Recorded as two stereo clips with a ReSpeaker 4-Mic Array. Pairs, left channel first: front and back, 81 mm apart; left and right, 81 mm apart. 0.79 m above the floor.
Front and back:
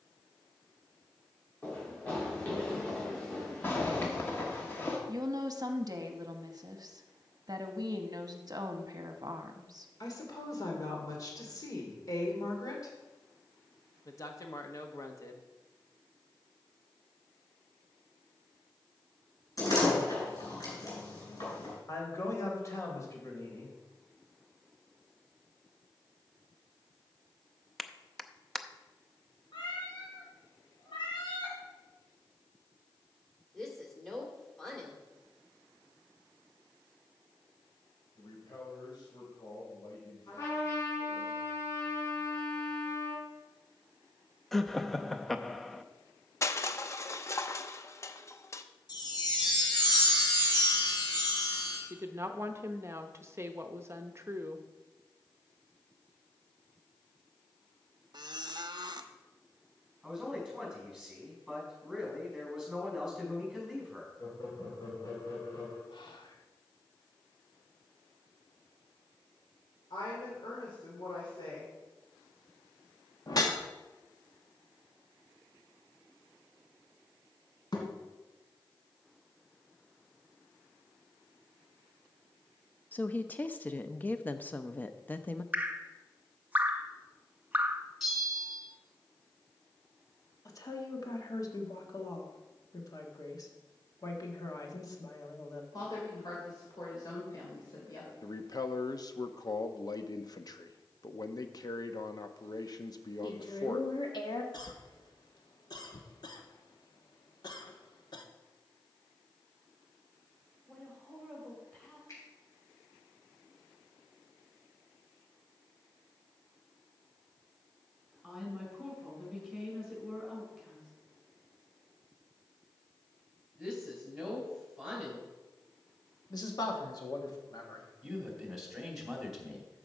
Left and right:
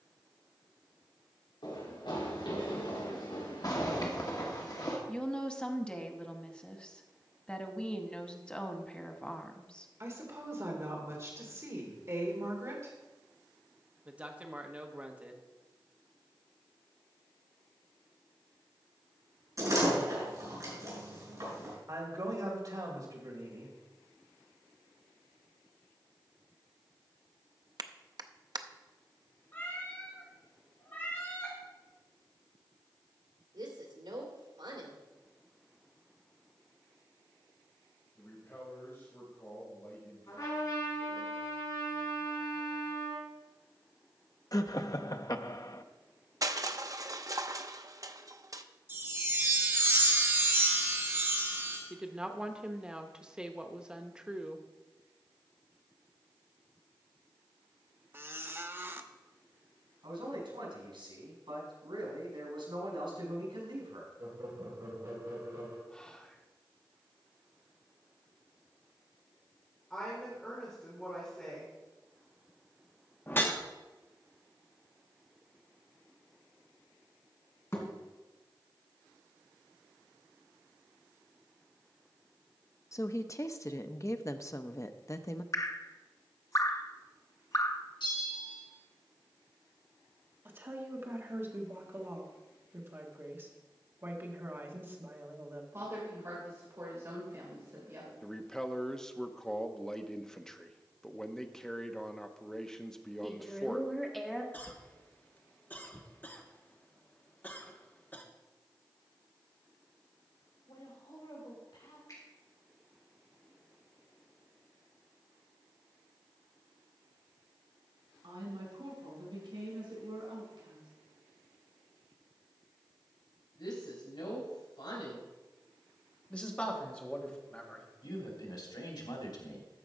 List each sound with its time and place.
1.6 s running footsteps: 75° left, 5.5 m
3.6 s a zipper: 60° left, 1.6 m
5.1 s a woman speaking: 165° left, 1.0 m
10.0 s a woman speaking: 40° right, 2.5 m
14.1 s a man speaking: 25° right, 1.1 m
19.6 s a door slam: 45° right, 5.5 m
21.9 s a man speaking: 50° right, 3 m
27.8 s a clap: 85° right, 0.5 m
29.5 s a cat meowing: 25° left, 4 m
33.5 s a woman speaking: 85° right, 2.5 m
38.2 s a man speaking: 35° left, 3 m
40.3 s a trumpet: 50° left, 5 m
44.5 s laughter: 85° left, 0.6 m
46.4 s crushing: 50° right, 0.5 m
48.9 s a chime: 30° right, 2.5 m
51.9 s a woman speaking: 160° right, 0.8 m
58.1 s a squeak: 150° right, 0.6 m
60.0 s a man speaking: 90° right, 5 m
64.2 s laughter: 45° right, 3 m
65.9 s whispering: 10° left, 1.4 m
69.9 s a woman speaking: 10° left, 3 m
73.3 s a whoosh: 30° left, 1.1 m
77.7 s a thud: 35° left, 2.5 m
82.9 s a woman speaking: 60° left, 0.6 m
85.5 s dripping: 115° left, 0.6 m
88.0 s a bell: 95° left, 5 m
90.5 s a woman speaking: 35° right, 1.6 m
95.7 s a woman speaking: 40° right, 3 m
98.2 s a man speaking: 10° left, 0.8 m
103.2 s a woman speaking: straight ahead, 1.6 m
104.5 s a cough: 25° left, 1.2 m
110.7 s a woman speaking: 75° left, 4.5 m
112.1 s a finger snap: 50° left, 4.5 m
118.2 s a woman speaking: 90° right, 4.5 m
123.6 s a woman speaking: 95° left, 3.5 m
126.3 s a man speaking: 15° left, 1.7 m
128.0 s a man speaking: 95° left, 2.5 m